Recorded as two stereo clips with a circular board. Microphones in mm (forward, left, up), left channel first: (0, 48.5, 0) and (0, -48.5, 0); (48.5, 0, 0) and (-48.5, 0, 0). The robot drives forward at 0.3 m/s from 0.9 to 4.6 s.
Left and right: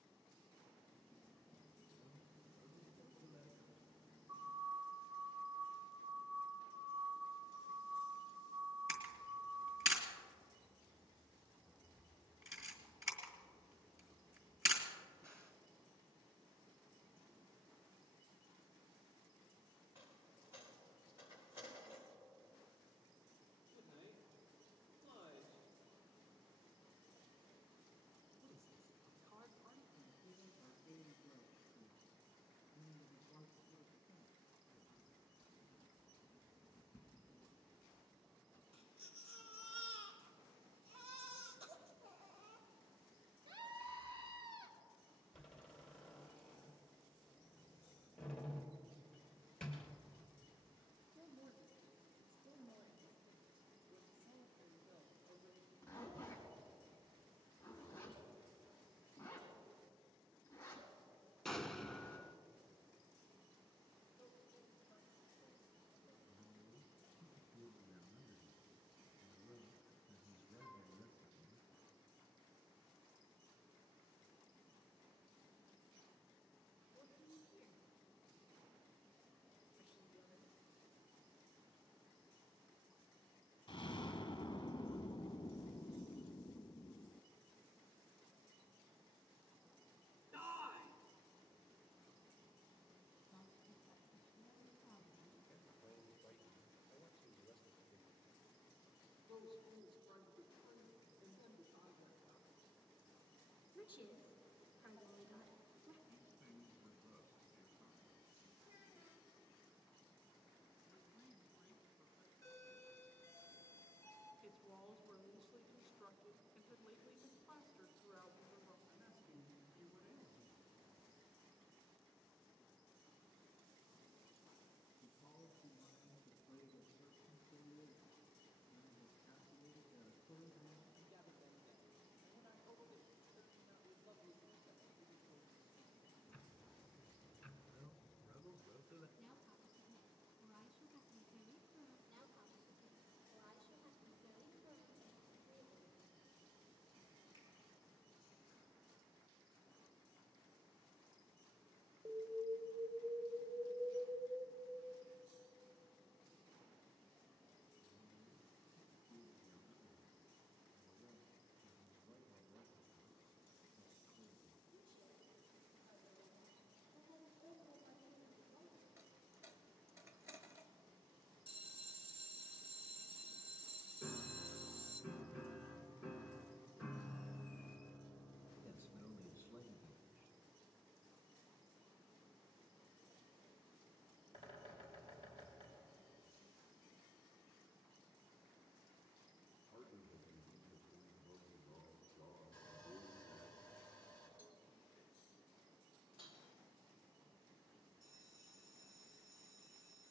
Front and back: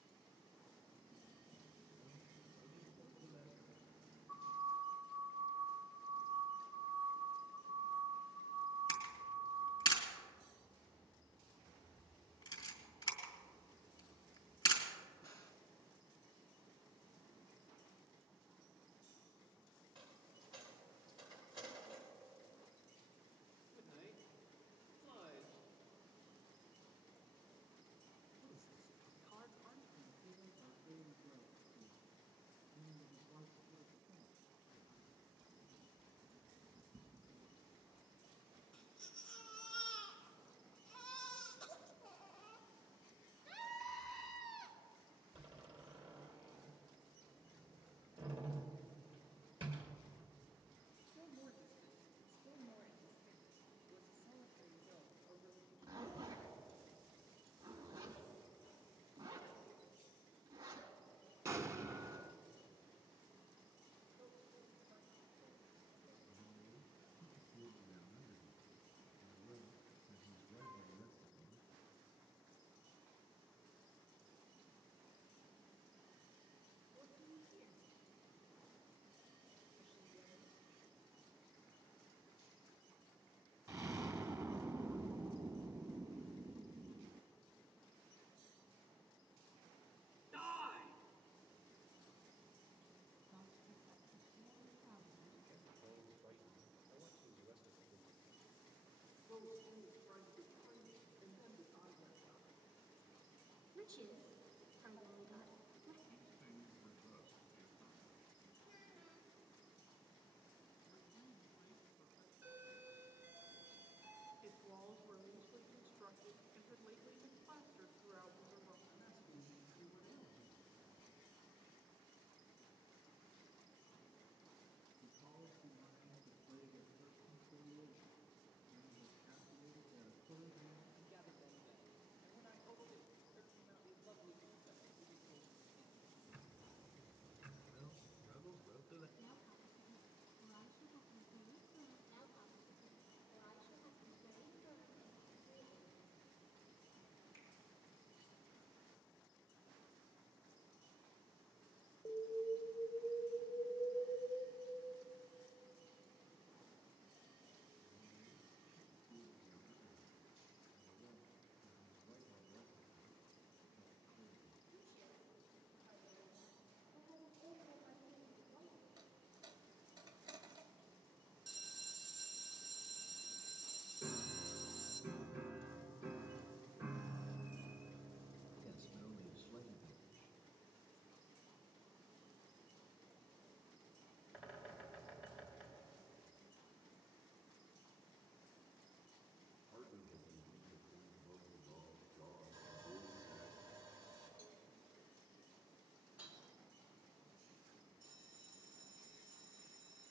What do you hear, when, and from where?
1.9 s a man speaking: 140° right, 2.0 m; by 3.8 s 150° right, 2.5 m
4.3 s a siren: 110° right, 5.5 m; by 9.7 s 45° right, 9.5 m
8.9 s a camera shutter: 35° right, 3 m
15.2 s a crack: 40° right, 1.7 m
19.9 s a dropped coin: 150° right, 8 m
23.7 s a woman speaking: 100° right, 4.5 m
28.4 s a man speaking: 105° right, 1.1 m
29.9 s a woman speaking: 135° left, 2 m
34.7 s writing: 155° left, 3.5 m
38.7 s a baby crying: 80° right, 2.5 m
43.5 s a scream: 85° right, 2.5 m
45.3 s a door slam: 175° left, 3 m
51.0 s a woman speaking: 115° right, 2 m
55.8 s a zipper: 160° left, 5.5 m
61.5 s an explosion: 170° left, 0.6 m
64.2 s a woman speaking: 175° left, 7.5 m
66.3 s a man speaking: 40° right, 1.4 m
70.6 s a flute: 155° right, 1.5 m
76.9 s a woman speaking: 170° right, 2.5 m
83.7 s an explosion: 125° left, 0.8 m
90.3 s a shout: 120° right, 1.2 m
93.3 s a woman speaking: 145° left, 1.3 m
95.5 s a man speaking: 175° left, 2 m
99.3 s a woman speaking: 115° right, 4.5 m
103.8 s a woman speaking: 155° right, 2.5 m
106.1 s a man speaking: 65° right, 1.6 m
108.6 s a child speaking: 155° right, 3.5 m
110.8 s a man speaking: 25° right, 1.9 m
112.4 s a doorbell: 145° left, 2 m
114.4 s a woman speaking: 175° right, 1.0 m
118.9 s a man speaking: 40° right, 3.5 m
125.0 s a man speaking: 145° left, 2 m
130.9 s a man speaking: 110° right, 3.5 m
136.3 s ticking: 155° left, 0.9 m
137.7 s a man speaking: 105° right, 1.0 m
139.2 s a woman speaking: 10° right, 1.9 m
142.1 s a woman speaking: 60° right, 4 m
147.3 s a finger snap: 130° right, 6.5 m
152.1 s an alarm: 65° right, 4.5 m
157.8 s a man speaking: 55° right, 1.8 m
164.7 s a woman speaking: 115° right, 7 m
169.0 s a dropped coin: 145° right, 1.0 m
171.5 s a bell: 90° right, 0.8 m
174.0 s a piano: 175° right, 1.8 m
178.6 s a man speaking: 50° right, 1.5 m
184.3 s a bird: 100° right, 6 m
189.7 s a man speaking: 130° right, 4.5 m
192.5 s sawing: 165° left, 5.5 m
194.4 s a cowbell: 50° right, 1.7 m
196.2 s breaking glass: 105° right, 3 m
198.0 s a bell: 45° right, 3.5 m